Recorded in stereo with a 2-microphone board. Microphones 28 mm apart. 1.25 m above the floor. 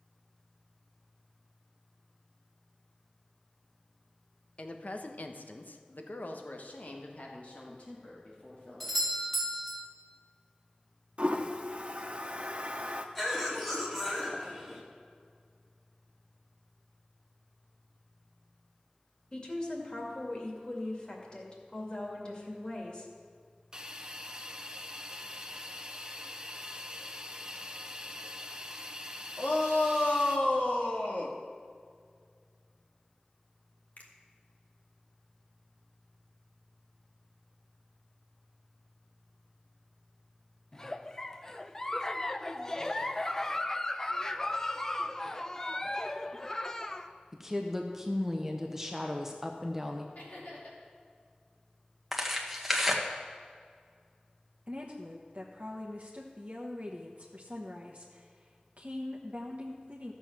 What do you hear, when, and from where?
4.6 s a woman speaking: 45° left (ahead or behind), 1.0 m; by 9.0 s 35° left (ahead or behind), 2.5 m
8.8 s a doorbell: 5° left (ahead or behind), 1.6 m
11.2 s a toilet flushing: 40° right (ahead or behind), 0.8 m
13.2 s a cough: 5° left (ahead or behind), 3.5 m
19.3 s a woman speaking: 35° left (ahead or behind), 2.5 m
23.7 s a hiss: 25° right (ahead or behind), 0.7 m
29.4 s a shout: 85° left, 1.8 m
34.0 s a finger snap: 75° left (ahead or behind), 1.5 m
40.7 s a giggle: 20° left (ahead or behind), 0.5 m
47.3 s a woman speaking: 15° right (ahead or behind), 0.8 m
50.1 s laughter: 60° left (ahead or behind), 3 m
52.1 s tearing paper: 5° right (ahead or behind), 1.2 m
54.7 s a woman speaking: 50° right (ahead or behind), 1.0 m